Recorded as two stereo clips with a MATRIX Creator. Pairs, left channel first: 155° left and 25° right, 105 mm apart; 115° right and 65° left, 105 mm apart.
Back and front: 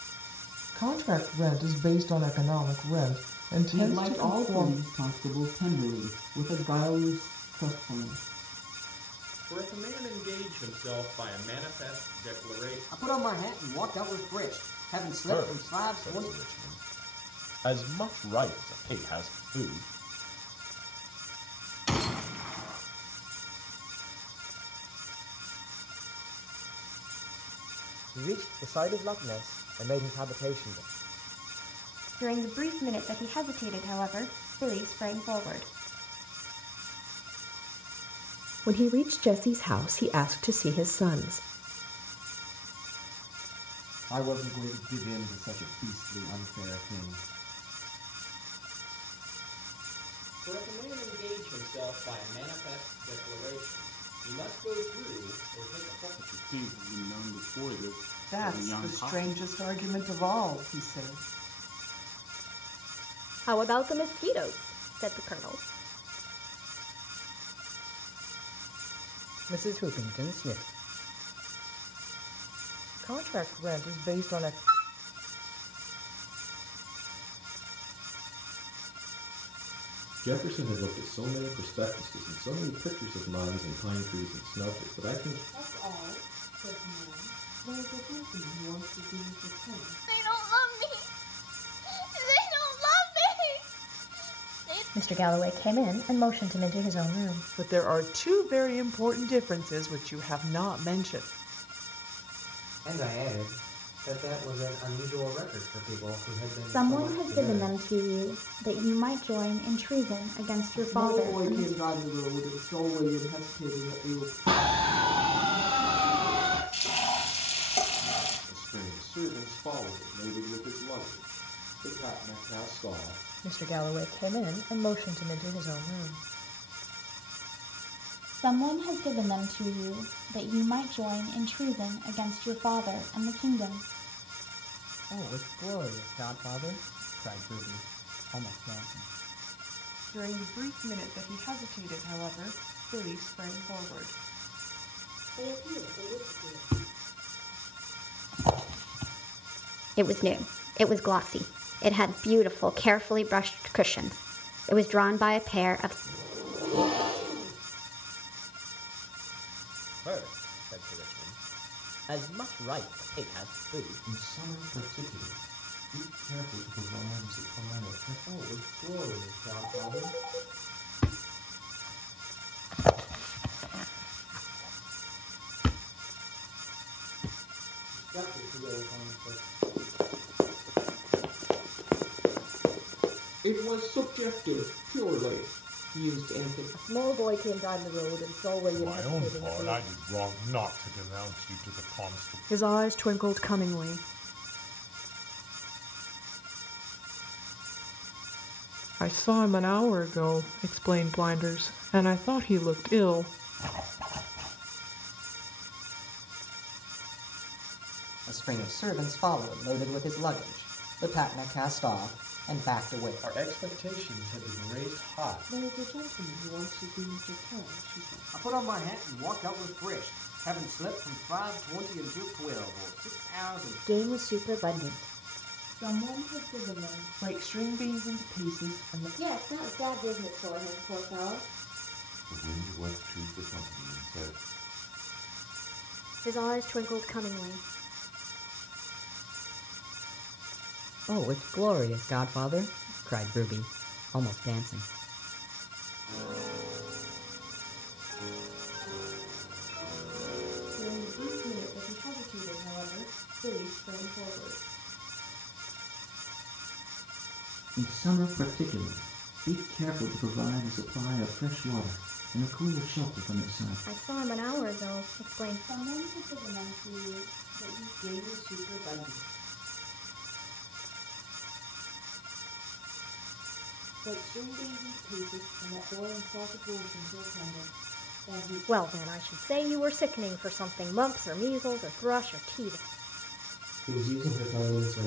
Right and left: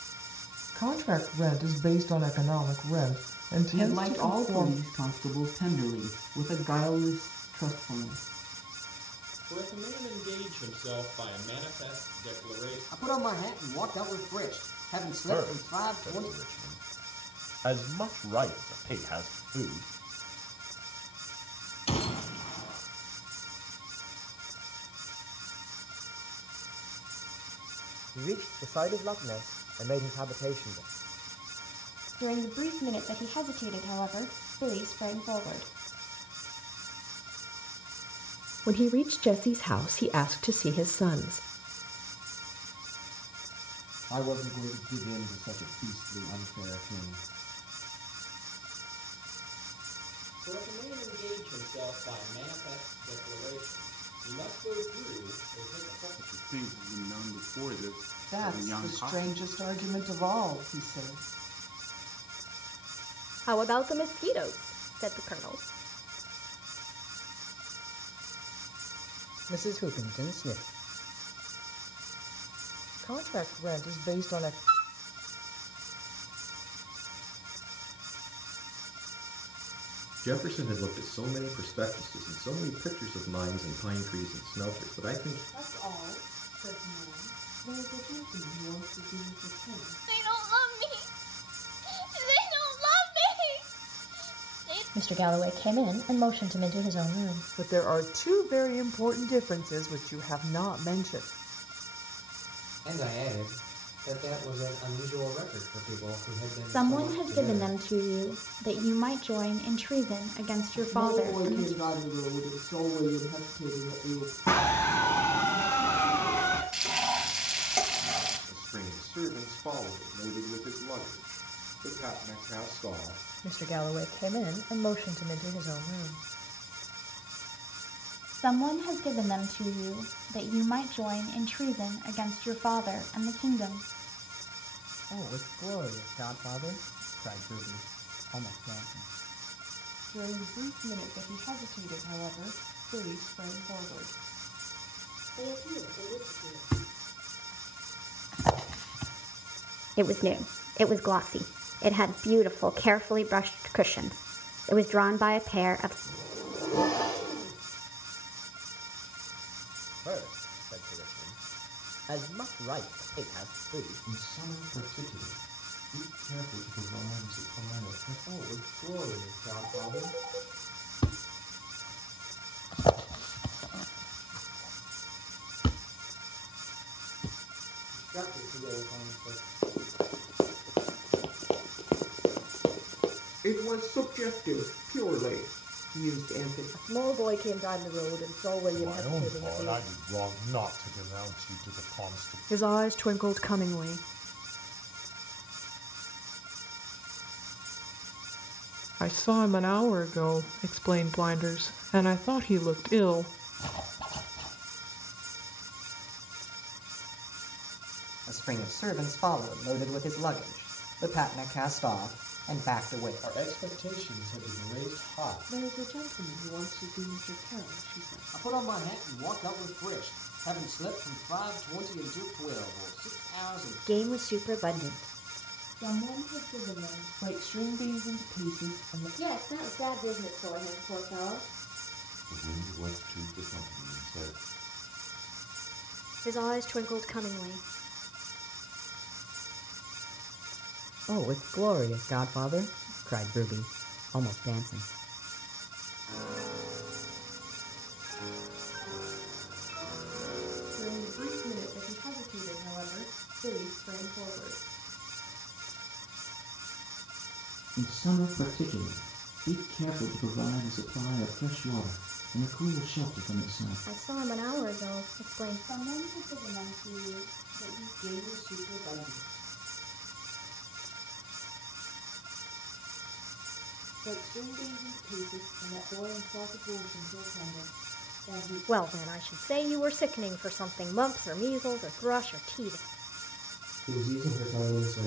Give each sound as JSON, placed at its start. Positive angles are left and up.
{"t": 0.8, "sound": "a woman speaking", "azimuth_deg": 15, "distance_m": 2.0}
{"t": 3.7, "sound": "a man speaking", "azimuth_deg": -25, "distance_m": 2.5}
{"t": 9.5, "sound": "a man speaking", "azimuth_deg": 50, "distance_m": 5.5}
{"t": 12.9, "sound": "a man speaking", "azimuth_deg": -155, "distance_m": 3.5}
{"t": 15.3, "sound": "a man speaking", "azimuth_deg": 120, "distance_m": 1.5}
{"t": 21.9, "sound": "a gunshot", "azimuth_deg": -115, "distance_m": 1.7}
{"t": 28.1, "sound": "a man speaking", "azimuth_deg": 20, "distance_m": 1.2}
{"t": 32.2, "sound": "a woman speaking", "azimuth_deg": -130, "distance_m": 1.9}
{"t": 38.7, "sound": "a woman speaking", "azimuth_deg": -55, "distance_m": 0.9}
{"t": 44.1, "sound": "a man speaking", "azimuth_deg": -145, "distance_m": 2.0}
{"t": 50.5, "sound": "a man speaking", "azimuth_deg": 65, "distance_m": 7.5}
{"t": 56.2, "sound": "a man speaking", "azimuth_deg": 125, "distance_m": 3.0}
{"t": 58.3, "sound": "a woman speaking", "azimuth_deg": 100, "distance_m": 2.5}
{"t": 63.5, "sound": "a woman speaking", "azimuth_deg": -160, "distance_m": 0.9}
{"t": 69.5, "sound": "a man speaking", "azimuth_deg": -80, "distance_m": 1.1}
{"t": 73.0, "sound": "a woman speaking", "azimuth_deg": -85, "distance_m": 1.0}
{"t": 74.7, "sound": "a flute", "azimuth_deg": 30, "distance_m": 0.8}
{"t": 80.2, "sound": "a man speaking", "azimuth_deg": -20, "distance_m": 3.5}
{"t": 85.5, "sound": "a woman speaking", "azimuth_deg": -40, "distance_m": 9.5}
{"t": 87.6, "sound": "a woman speaking", "azimuth_deg": -95, "distance_m": 4.0}
{"t": 90.1, "sound": "crying", "azimuth_deg": 105, "distance_m": 0.6}
{"t": 95.0, "sound": "a woman speaking", "azimuth_deg": 100, "distance_m": 1.8}
{"t": 97.6, "sound": "a woman speaking", "azimuth_deg": -115, "distance_m": 0.9}
{"t": 102.8, "sound": "a man speaking", "azimuth_deg": 40, "distance_m": 9.5}
{"t": 106.7, "sound": "a woman speaking", "azimuth_deg": -10, "distance_m": 1.5}
{"t": 110.8, "sound": "a woman speaking", "azimuth_deg": -145, "distance_m": 3.0}
{"t": 114.5, "sound": "a scream", "azimuth_deg": -50, "distance_m": 3.5}
{"t": 116.7, "sound": "frying", "azimuth_deg": 150, "distance_m": 4.5}
{"t": 118.5, "sound": "a man speaking", "azimuth_deg": 145, "distance_m": 5.0}
{"t": 123.4, "sound": "a woman speaking", "azimuth_deg": -160, "distance_m": 1.4}
{"t": 128.4, "sound": "a woman speaking", "azimuth_deg": -35, "distance_m": 1.7}
{"t": 135.1, "sound": "a man speaking", "azimuth_deg": -160, "distance_m": 1.7}
{"t": 140.1, "sound": "a woman speaking", "azimuth_deg": 75, "distance_m": 2.5}
{"t": 145.4, "sound": "a woman speaking", "azimuth_deg": -65, "distance_m": 8.0}
{"t": 146.7, "sound": "a thud", "azimuth_deg": -20, "distance_m": 1.2}
{"t": 150.0, "sound": "a woman speaking", "azimuth_deg": 85, "distance_m": 0.8}
{"t": 156.1, "sound": "a zipper", "azimuth_deg": -55, "distance_m": 9.5}
{"t": 160.1, "sound": "a man speaking", "azimuth_deg": 45, "distance_m": 1.2}
{"t": 164.1, "sound": "a man speaking", "azimuth_deg": -70, "distance_m": 6.5}
{"t": 168.3, "sound": "a man speaking", "azimuth_deg": -25, "distance_m": 7.5}
{"t": 169.6, "sound": "a phone ringing", "azimuth_deg": 80, "distance_m": 8.5}
{"t": 171.0, "sound": "a thud", "azimuth_deg": -125, "distance_m": 0.7}
{"t": 177.9, "sound": "a man speaking", "azimuth_deg": -5, "distance_m": 7.0}
{"t": 179.6, "sound": "running footsteps", "azimuth_deg": -65, "distance_m": 1.6}
{"t": 183.4, "sound": "a woman speaking", "azimuth_deg": -50, "distance_m": 5.5}
{"t": 186.7, "sound": "a woman speaking", "azimuth_deg": -175, "distance_m": 1.2}
{"t": 188.8, "sound": "a man speaking", "azimuth_deg": 45, "distance_m": 1.7}
{"t": 192.5, "sound": "a woman speaking", "azimuth_deg": -160, "distance_m": 0.9}
{"t": 199.0, "sound": "a woman speaking", "azimuth_deg": -165, "distance_m": 0.9}
{"t": 203.6, "sound": "a zipper", "azimuth_deg": -85, "distance_m": 2.5}
{"t": 208.3, "sound": "a man speaking", "azimuth_deg": -165, "distance_m": 2.5}
{"t": 213.2, "sound": "a man speaking", "azimuth_deg": -100, "distance_m": 2.5}
{"t": 215.5, "sound": "a woman speaking", "azimuth_deg": -25, "distance_m": 5.0}
{"t": 218.3, "sound": "a man speaking", "azimuth_deg": -90, "distance_m": 3.5}
{"t": 223.9, "sound": "a woman speaking", "azimuth_deg": -20, "distance_m": 1.1}
{"t": 225.8, "sound": "a woman speaking", "azimuth_deg": -105, "distance_m": 5.0}
{"t": 227.2, "sound": "a woman speaking", "azimuth_deg": -120, "distance_m": 2.5}
{"t": 229.2, "sound": "a woman speaking", "azimuth_deg": -65, "distance_m": 5.5}
{"t": 232.3, "sound": "a man speaking", "azimuth_deg": 50, "distance_m": 6.0}
{"t": 236.2, "sound": "a woman speaking", "azimuth_deg": 165, "distance_m": 1.1}
{"t": 241.1, "sound": "a man speaking", "azimuth_deg": 60, "distance_m": 0.9}
{"t": 246.1, "sound": "a piano", "azimuth_deg": -5, "distance_m": 4.0}
{"t": 250.8, "sound": "a woman speaking", "azimuth_deg": 135, "distance_m": 5.5}
{"t": 257.8, "sound": "a man speaking", "azimuth_deg": -90, "distance_m": 3.5}
{"t": 263.9, "sound": "a woman speaking", "azimuth_deg": 90, "distance_m": 1.7}
{"t": 265.7, "sound": "a woman speaking", "azimuth_deg": -50, "distance_m": 10.0}
{"t": 268.0, "sound": "a woman speaking", "azimuth_deg": 80, "distance_m": 7.0}
{"t": 274.1, "sound": "a woman speaking", "azimuth_deg": -60, "distance_m": 8.0}
{"t": 278.7, "sound": "a woman speaking", "azimuth_deg": -60, "distance_m": 0.9}
{"t": 283.9, "sound": "a man speaking", "azimuth_deg": 35, "distance_m": 7.0}